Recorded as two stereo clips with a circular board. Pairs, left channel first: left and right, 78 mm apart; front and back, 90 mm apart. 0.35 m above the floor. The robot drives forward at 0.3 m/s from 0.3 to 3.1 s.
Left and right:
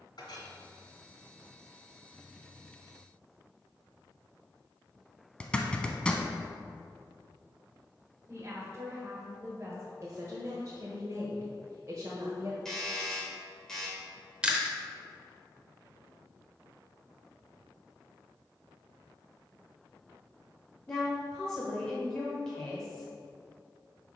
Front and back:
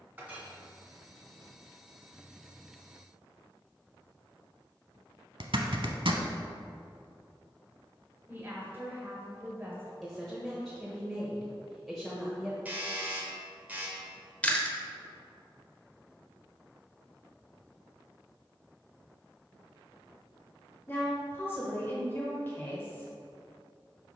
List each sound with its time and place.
0.2 s a clink: 110° left, 1.8 m
5.4 s a zipper: 165° left, 0.7 m
8.3 s a woman speaking: 125° right, 1.9 m
10.0 s a woman speaking: 90° right, 1.1 m
12.7 s a doorbell: 160° left, 1.6 m
14.4 s chewing: 40° right, 0.8 m
20.9 s a woman speaking: 25° left, 1.2 m